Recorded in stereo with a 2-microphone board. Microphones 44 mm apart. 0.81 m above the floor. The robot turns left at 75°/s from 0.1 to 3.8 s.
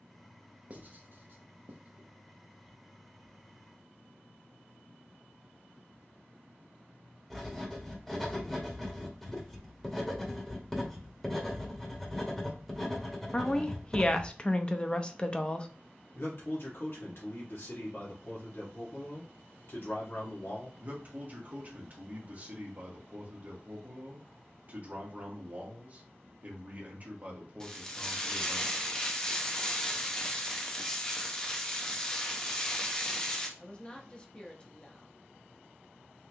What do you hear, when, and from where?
0.7 s writing: 30° right (ahead or behind), 0.8 m; by 2.1 s 25° right (ahead or behind), 0.8 m
7.3 s writing: 5° left (ahead or behind), 1.2 m
13.3 s a woman speaking: 25° left (ahead or behind), 0.5 m
16.1 s a man speaking: 55° left (ahead or behind), 1.1 m
20.8 s a man speaking: 40° right (ahead or behind), 1.5 m
27.6 s frying: 15° left (ahead or behind), 0.8 m
33.6 s a woman speaking: 25° left (ahead or behind), 0.9 m